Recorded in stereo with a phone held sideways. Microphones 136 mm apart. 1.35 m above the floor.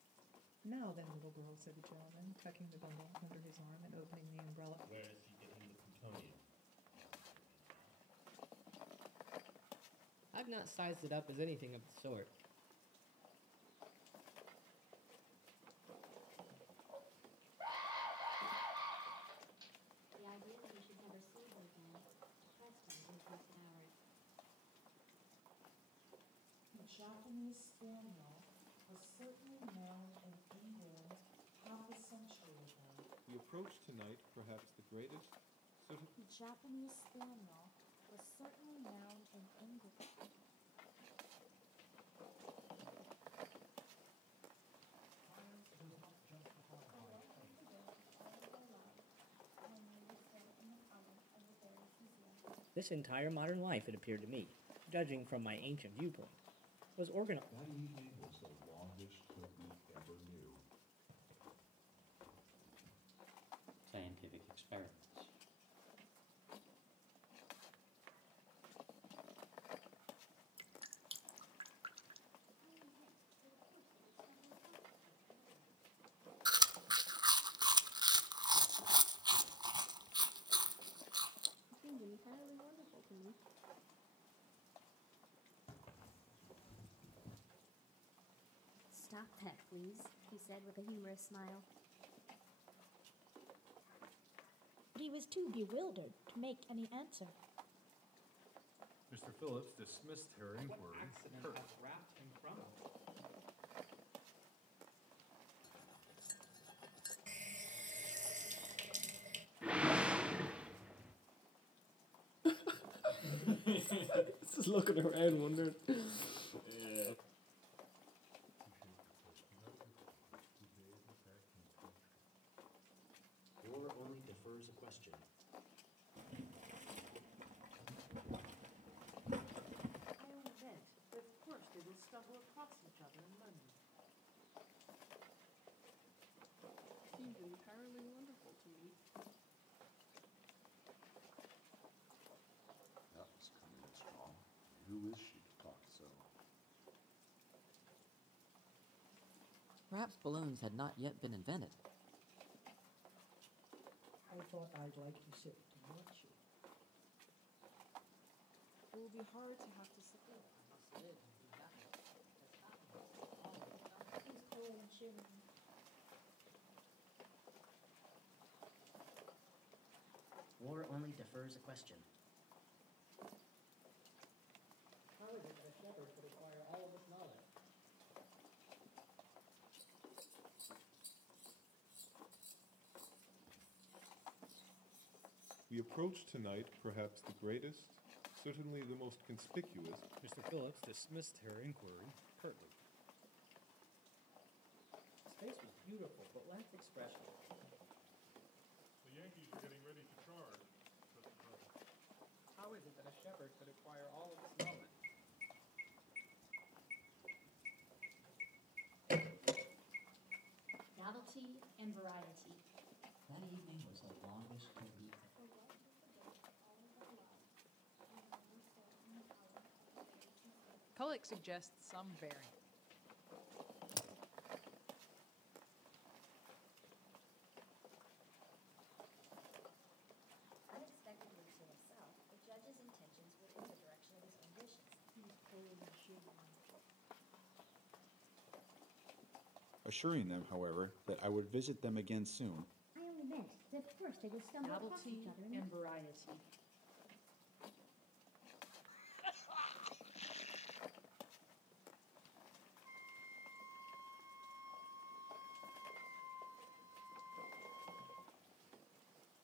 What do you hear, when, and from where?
0.6 s a woman speaking: 75° right (ahead or behind), 1.9 m
4.9 s a man speaking: 70° right (ahead or behind), 6.5 m
10.3 s a man speaking: 65° right (ahead or behind), 1.0 m
16.9 s a scream: 30° right (ahead or behind), 3.5 m
20.2 s a woman speaking: 45° right (ahead or behind), 4.5 m
22.9 s cutlery clinking: 20° right (ahead or behind), 4.5 m
26.7 s a woman speaking: 40° right (ahead or behind), 6 m
33.3 s a man speaking: 60° right (ahead or behind), 1.1 m
36.2 s a woman speaking: 30° left (ahead or behind), 1.9 m
40.0 s a snare drum: 50° left (ahead or behind), 1.1 m
45.2 s a man speaking: 10° right (ahead or behind), 10 m
46.9 s a woman speaking: 40° right (ahead or behind), 8 m
52.8 s a man speaking: 85° right, 0.8 m
57.5 s a man speaking: 30° left (ahead or behind), 4.5 m
61.1 s footsteps: 75° right (ahead or behind), 5 m; by 63.0 s 80° right, 7 m
63.9 s a man speaking: 55° right (ahead or behind), 2.5 m
70.6 s dripping: 45° right (ahead or behind), 1.1 m
72.6 s a woman speaking: 55° right (ahead or behind), 9.5 m
76.5 s chewing: 30° right (ahead or behind), 0.7 m
81.7 s a woman speaking: 30° right (ahead or behind), 1.6 m
85.7 s footsteps: 45° left (ahead or behind), 4 m; by 87.4 s 40° left (ahead or behind), 3 m
88.9 s a woman speaking: 25° left (ahead or behind), 1.4 m
95.0 s a woman speaking: 40° right (ahead or behind), 1.1 m
99.1 s a man speaking: 15° right (ahead or behind), 2.5 m
100.7 s a man speaking: 80° right, 4.5 m
105.6 s cutlery clinking: 30° left (ahead or behind), 0.7 m
107.3 s a running tap: 65° right (ahead or behind), 1.0 m
109.6 s a whoosh: 10° right (ahead or behind), 1.1 m
112.5 s laughter: 35° left (ahead or behind), 0.8 m
118.7 s a man speaking: 5° right (ahead or behind), 6 m
123.6 s a man speaking: 60° left (ahead or behind), 3.5 m
126.2 s boiling: 65° right (ahead or behind), 1.7 m
130.2 s a woman speaking: 15° right (ahead or behind), 3.5 m
137.0 s a woman speaking: 5° left (ahead or behind), 2.5 m
143.1 s a man speaking: 30° left (ahead or behind), 3 m
149.9 s a man speaking: 35° right (ahead or behind), 0.6 m
154.3 s a man speaking: 45° right (ahead or behind), 3 m
158.9 s a woman speaking: 50° left (ahead or behind), 2 m
160.3 s a man speaking: 35° right (ahead or behind), 4.5 m
164.2 s a woman speaking: 75° right (ahead or behind), 5 m
170.6 s a man speaking: 5° right (ahead or behind), 3 m
175.2 s a man speaking: 85° right, 4.5 m
179.8 s scissors: 70° right (ahead or behind), 4.5 m
185.7 s a man speaking: 85° right, 1.1 m
190.2 s a man speaking: 75° right (ahead or behind), 0.5 m
195.3 s a man speaking: 75° right (ahead or behind), 3 m
199.0 s a man speaking: 5° right (ahead or behind), 7.5 m
202.6 s a man speaking: 10° left (ahead or behind), 2 m
204.6 s an alarm: 85° right, 2.5 m
211.0 s a woman speaking: 45° right (ahead or behind), 4.5 m
213.3 s a man speaking: 40° right (ahead or behind), 7.5 m
215.4 s a woman speaking: 50° right (ahead or behind), 6.5 m
221.0 s a woman speaking: centre (ahead or behind), 0.8 m
223.9 s a crack: 30° left (ahead or behind), 0.9 m
230.7 s a woman speaking: 10° right (ahead or behind), 5 m
235.2 s a woman speaking: 60° right (ahead or behind), 3.5 m
239.8 s a man speaking: 55° right (ahead or behind), 0.7 m
242.9 s a woman speaking: 80° right, 1.5 m
244.6 s a woman speaking: 75° left (ahead or behind), 2.5 m
248.9 s a cough: 50° left (ahead or behind), 0.6 m
252.8 s a flute: 20° right (ahead or behind), 2.5 m